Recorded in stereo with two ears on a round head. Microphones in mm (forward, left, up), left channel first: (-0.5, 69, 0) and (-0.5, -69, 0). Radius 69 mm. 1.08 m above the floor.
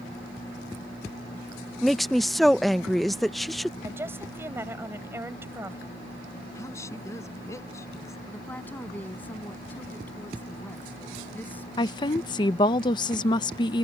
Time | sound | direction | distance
1.8 | a woman speaking | centre (ahead or behind) | ?
3.8 | a woman speaking | 15° right (ahead or behind) | ?
6.5 | a woman speaking | 20° left (ahead or behind) | ?
8.3 | a woman speaking | 10° left (ahead or behind) | ?
11.8 | a woman speaking | 30° left (ahead or behind) | ?